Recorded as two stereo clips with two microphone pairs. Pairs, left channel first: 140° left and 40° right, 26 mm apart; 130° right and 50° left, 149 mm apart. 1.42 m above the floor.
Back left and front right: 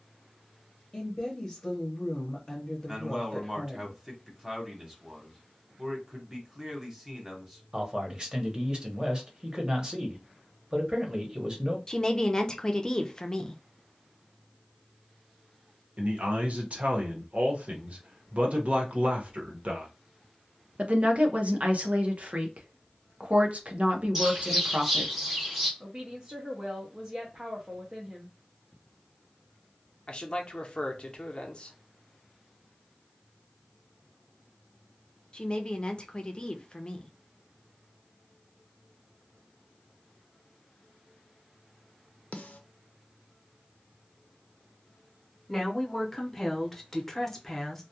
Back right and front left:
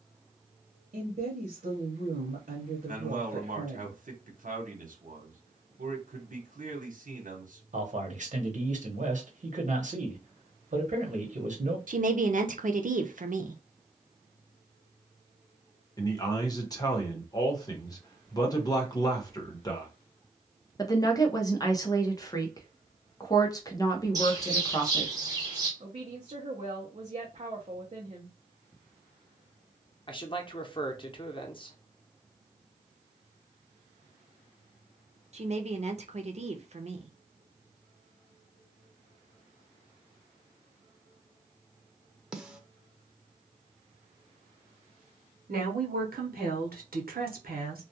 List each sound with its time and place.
0.9 s a woman speaking: 70° left, 0.8 m
2.9 s a man speaking: 30° left, 1.1 m
7.7 s a man speaking: 20° left, 0.9 m
11.9 s a woman speaking: 70° left, 0.6 m
16.0 s a man speaking: 65° right, 0.9 m
20.8 s a woman speaking: 65° right, 0.7 m
24.1 s a bird: 20° left, 1.1 m
25.8 s a woman speaking: 10° left, 0.6 m
30.1 s a man speaking: straight behind, 0.7 m
35.3 s a woman speaking: 90° left, 0.6 m
42.3 s a snare drum: 135° left, 0.5 m
45.5 s a woman speaking: 55° left, 0.8 m